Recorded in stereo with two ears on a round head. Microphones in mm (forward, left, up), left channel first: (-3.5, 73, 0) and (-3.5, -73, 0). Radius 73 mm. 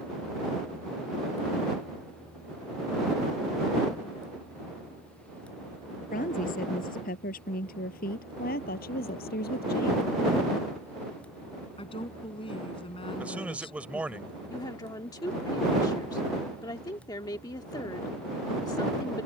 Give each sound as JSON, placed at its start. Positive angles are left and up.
{"t": 6.1, "sound": "a woman speaking", "side_deg": 50}
{"t": 11.8, "sound": "a woman speaking", "side_deg": 30}
{"t": 13.2, "sound": "a man speaking", "side_deg": -10}
{"t": 14.5, "sound": "a woman speaking", "side_deg": 25}